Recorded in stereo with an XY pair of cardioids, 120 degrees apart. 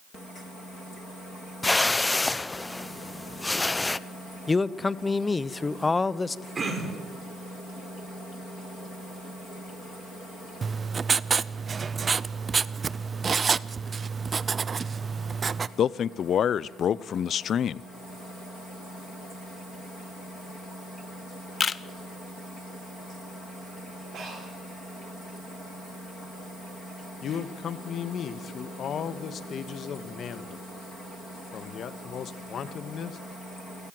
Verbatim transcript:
You accompany me through all this. They'll think the wires broke from the strain. You accompany me through all the stages of manhood, from the utmost wantedness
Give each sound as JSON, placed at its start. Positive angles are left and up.
{"t": 1.6, "sound": "a whoosh", "azimuth_deg": 15, "distance_m": 0.5}
{"t": 4.5, "sound": "a man speaking", "azimuth_deg": 20, "distance_m": 0.7}
{"t": 6.5, "sound": "throat clearing", "azimuth_deg": -25, "distance_m": 5.0}
{"t": 10.6, "sound": "writing", "azimuth_deg": -30, "distance_m": 0.5}
{"t": 15.8, "sound": "a man speaking", "azimuth_deg": 50, "distance_m": 0.6}
{"t": 21.6, "sound": "a camera shutter", "azimuth_deg": 35, "distance_m": 0.6}
{"t": 24.1, "sound": "breathing", "azimuth_deg": -50, "distance_m": 9.5}
{"t": 27.2, "sound": "a man speaking", "azimuth_deg": 50, "distance_m": 1.3}